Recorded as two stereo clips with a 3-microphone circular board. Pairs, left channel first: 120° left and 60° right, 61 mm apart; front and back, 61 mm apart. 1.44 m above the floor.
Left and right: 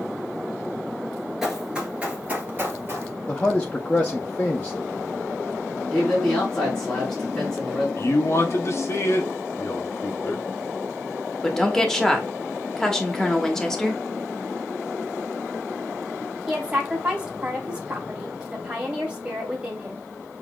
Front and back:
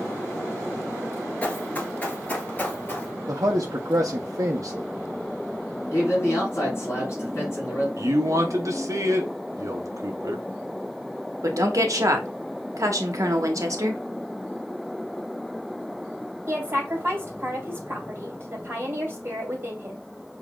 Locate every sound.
1.4 s running footsteps: 15° left, 1.5 m; by 3.1 s 45° right, 1.8 m
3.3 s a man speaking: 175° right, 0.5 m
5.9 s a man speaking: 40° left, 3.5 m
8.0 s a man speaking: 160° left, 0.6 m
11.4 s a woman speaking: 160° right, 1.0 m
16.5 s a woman speaking: 130° right, 2 m